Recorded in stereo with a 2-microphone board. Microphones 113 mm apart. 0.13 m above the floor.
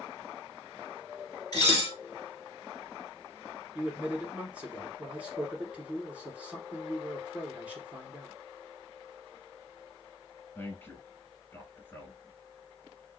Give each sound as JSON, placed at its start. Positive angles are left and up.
{"t": 1.5, "sound": "dishes clattering", "side_deg": 35, "distance_m": 1.4}
{"t": 3.8, "sound": "a man speaking", "side_deg": -10, "distance_m": 1.6}
{"t": 10.6, "sound": "a man speaking", "side_deg": 20, "distance_m": 1.4}